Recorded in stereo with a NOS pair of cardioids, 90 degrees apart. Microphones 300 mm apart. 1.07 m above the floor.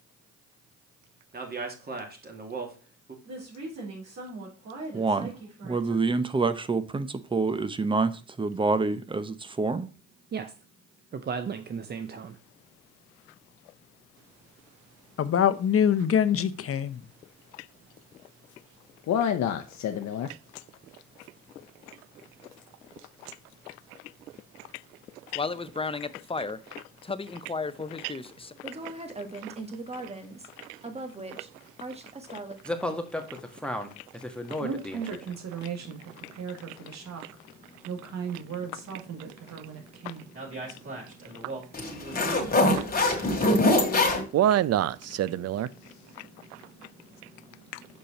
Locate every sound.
1.3 s a man speaking: 30° right, 3 m
3.2 s a woman speaking: 55° right, 4 m
4.9 s a man speaking: 15° right, 0.7 m
10.3 s a woman speaking: 35° right, 0.7 m
15.2 s a woman speaking: 50° left, 0.8 m
19.1 s a man speaking: 65° left, 0.7 m
25.4 s a man speaking: 20° left, 0.6 m
28.6 s a woman speaking: 20° right, 1.8 m
32.6 s a man speaking: 5° left, 1.6 m
34.6 s a woman speaking: 65° right, 2.5 m
40.3 s a man speaking: 45° right, 4.5 m
41.7 s a zipper: 30° left, 2 m
44.3 s a man speaking: 55° right, 0.5 m